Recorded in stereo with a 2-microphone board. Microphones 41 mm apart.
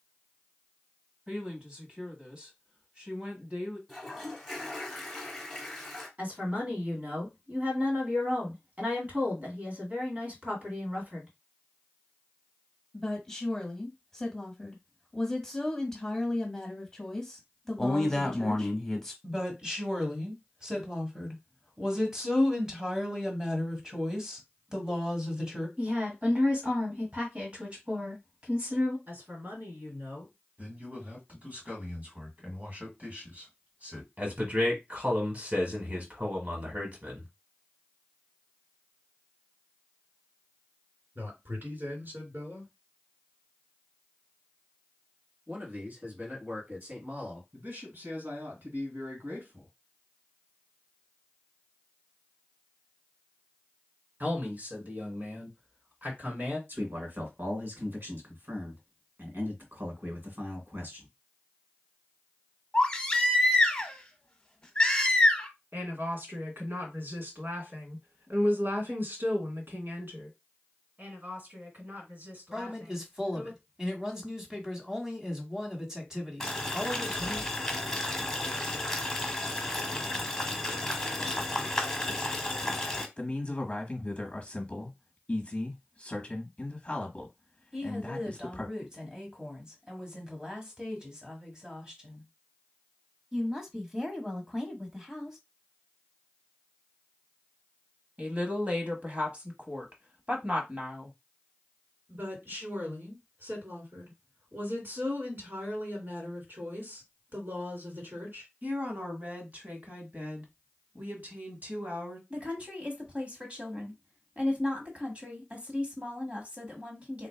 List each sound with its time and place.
1.3 s a woman speaking: 20° right (ahead or behind), 1.5 m
3.9 s a toilet flushing: centre (ahead or behind), 1.4 m
6.2 s a woman speaking: 40° right (ahead or behind), 2.0 m
12.9 s a woman speaking: 15° left (ahead or behind), 1.5 m
17.8 s a man speaking: 10° left (ahead or behind), 1.1 m
19.2 s a woman speaking: 15° right (ahead or behind), 1.3 m
25.8 s a woman speaking: 30° right (ahead or behind), 1.8 m
29.1 s a woman speaking: 50° right (ahead or behind), 2.5 m
30.6 s a man speaking: 40° right (ahead or behind), 1.9 m
34.2 s a man speaking: 40° right (ahead or behind), 1.3 m
41.1 s a man speaking: 50° right (ahead or behind), 2.5 m
45.5 s a man speaking: 50° right (ahead or behind), 2 m
47.5 s a man speaking: 55° right (ahead or behind), 2.5 m
54.2 s a man speaking: 45° right (ahead or behind), 1.9 m
56.7 s a man speaking: 55° right (ahead or behind), 1.8 m
62.7 s a baby crying: 20° left (ahead or behind), 0.8 m
65.7 s a woman speaking: 60° right (ahead or behind), 1.8 m
71.0 s a woman speaking: 50° right (ahead or behind), 2.5 m
72.5 s a man speaking: 10° right (ahead or behind), 1.4 m
76.4 s boiling: 10° left (ahead or behind), 1.0 m
83.2 s a man speaking: 20° left (ahead or behind), 1.3 m
87.7 s a woman speaking: 15° right (ahead or behind), 1.3 m
93.3 s a woman speaking: 10° right (ahead or behind), 1.0 m
98.2 s a woman speaking: 30° right (ahead or behind), 1.1 m
102.1 s a woman speaking: 55° right (ahead or behind), 2.5 m
108.6 s a woman speaking: 40° right (ahead or behind), 1.5 m
112.3 s a woman speaking: 30° right (ahead or behind), 1.4 m